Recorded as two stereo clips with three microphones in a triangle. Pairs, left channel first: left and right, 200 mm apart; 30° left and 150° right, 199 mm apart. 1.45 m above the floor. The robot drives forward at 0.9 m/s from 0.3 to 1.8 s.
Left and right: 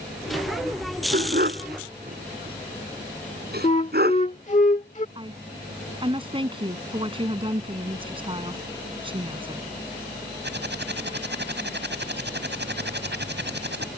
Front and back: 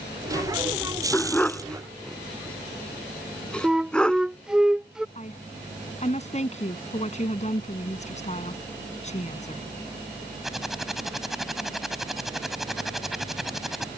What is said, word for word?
I, I must thank you for what you have done for me, Mister Style, she answered.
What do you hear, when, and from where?
1.1 s a dog barking: 50° right; by 4.2 s 55° right
3.6 s a flute: 125° left
5.2 s a woman speaking: 25° right
10.4 s typing on a keyboard: 60° right